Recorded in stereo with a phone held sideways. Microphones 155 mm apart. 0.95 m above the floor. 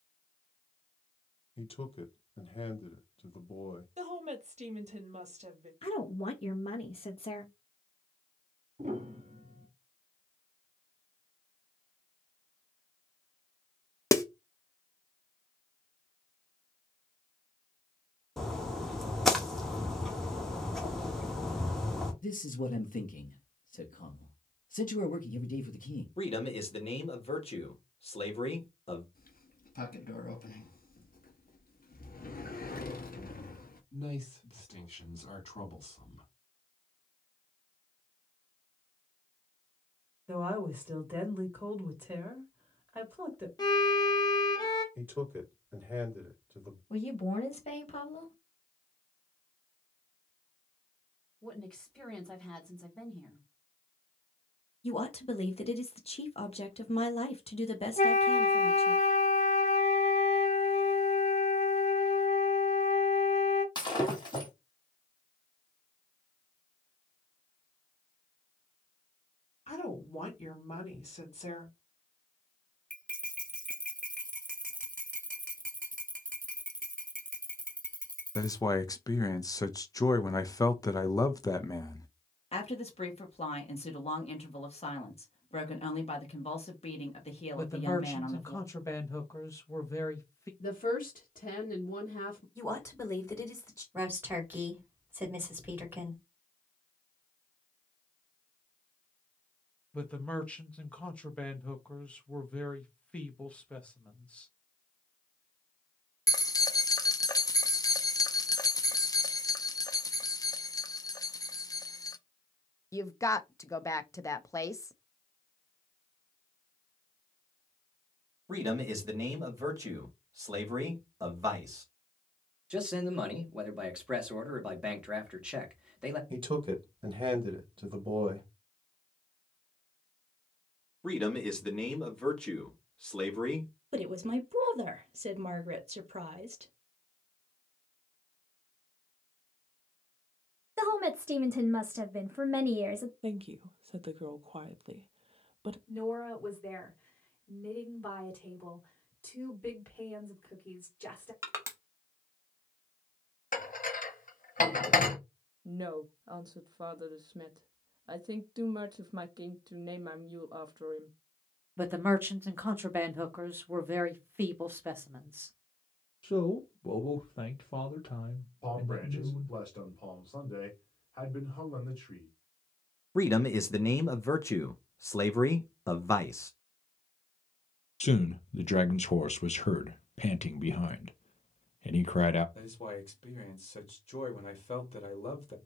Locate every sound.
1.6 s a man speaking: 40° left (ahead or behind), 0.9 m
4.0 s a woman speaking: 50° right (ahead or behind), 1.2 m
5.8 s a woman speaking: 40° left (ahead or behind), 1.1 m
8.8 s a piano: 50° right (ahead or behind), 1.4 m
14.1 s a snare drum: 20° left (ahead or behind), 0.6 m
18.4 s a splash: 5° left (ahead or behind), 1.4 m
22.2 s a man speaking: 60° left (ahead or behind), 1.2 m
26.2 s a man speaking: 40° left (ahead or behind), 1.6 m
29.1 s a sliding door: 70° left (ahead or behind), 1.1 m
33.9 s a man speaking: 40° left (ahead or behind), 3 m
40.3 s a woman speaking: 15° right (ahead or behind), 3 m
43.6 s a violin: 25° left (ahead or behind), 1.0 m
45.0 s a man speaking: 15° right (ahead or behind), 2.5 m
46.9 s a woman speaking: 40° left (ahead or behind), 1.8 m
51.4 s a woman speaking: 5° left (ahead or behind), 2 m
54.8 s a woman speaking: 40° left (ahead or behind), 1.2 m
58.0 s a flute: 45° left (ahead or behind), 1.0 m
63.8 s breaking glass: 30° left (ahead or behind), 2.5 m
69.7 s a woman speaking: 45° left (ahead or behind), 2.5 m
72.9 s cutlery clinking: 60° right (ahead or behind), 0.6 m
78.3 s a man speaking: 20° left (ahead or behind), 0.7 m
82.5 s a woman speaking: 40° left (ahead or behind), 1.6 m
87.6 s a man speaking: 20° left (ahead or behind), 1.4 m
90.6 s a woman speaking: 50° left (ahead or behind), 1.4 m
92.5 s a woman speaking: 15° left (ahead or behind), 3 m
93.9 s a woman speaking: 15° right (ahead or behind), 3 m
99.9 s a man speaking: 5° left (ahead or behind), 1.2 m
106.3 s keys jangling: 25° left (ahead or behind), 0.5 m
112.9 s a woman speaking: 20° left (ahead or behind), 0.7 m
118.5 s a man speaking: 20° right (ahead or behind), 2.5 m
122.7 s a man speaking: 5° right (ahead or behind), 2 m
126.3 s a man speaking: 35° right (ahead or behind), 1.5 m
131.0 s a man speaking: 5° left (ahead or behind), 1.9 m
133.9 s a woman speaking: 45° right (ahead or behind), 1.1 m
140.8 s a woman speaking: 15° right (ahead or behind), 0.8 m
143.2 s a woman speaking: 40° right (ahead or behind), 0.6 m
145.9 s a woman speaking: 10° left (ahead or behind), 2.5 m
151.4 s crushing: 20° right (ahead or behind), 1.1 m
153.5 s dishes clattering: 60° left (ahead or behind), 0.8 m
155.7 s a woman speaking: 25° right (ahead or behind), 0.7 m
161.8 s a man speaking: 15° right (ahead or behind), 0.9 m
166.2 s a man speaking: 30° left (ahead or behind), 0.8 m
168.6 s a man speaking: 30° left (ahead or behind), 2.5 m
173.2 s a man speaking: 15° left (ahead or behind), 0.5 m
178.0 s a man speaking: 45° left (ahead or behind), 0.6 m
182.6 s a man speaking: 40° left (ahead or behind), 1.7 m